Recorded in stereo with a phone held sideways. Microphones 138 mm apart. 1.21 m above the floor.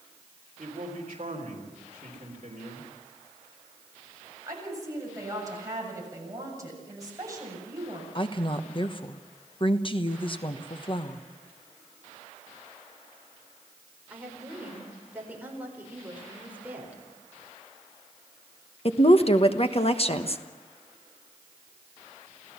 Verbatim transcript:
It will be charming, she continued. I can see that they ought to have it if they want it, and especially if you want it. I cannot, therefore, bring to you this wonderful flower. I have dreamed that the unlucky Englishman is dead. It moved her with recollections.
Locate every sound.
0.6 s a man speaking: 45° right (ahead or behind), 3.5 m
4.5 s a woman speaking: 25° right (ahead or behind), 7 m
8.2 s a woman speaking: 35° left (ahead or behind), 1.2 m
14.1 s a woman speaking: 10° right (ahead or behind), 5 m
18.9 s a woman speaking: 45° left (ahead or behind), 1.1 m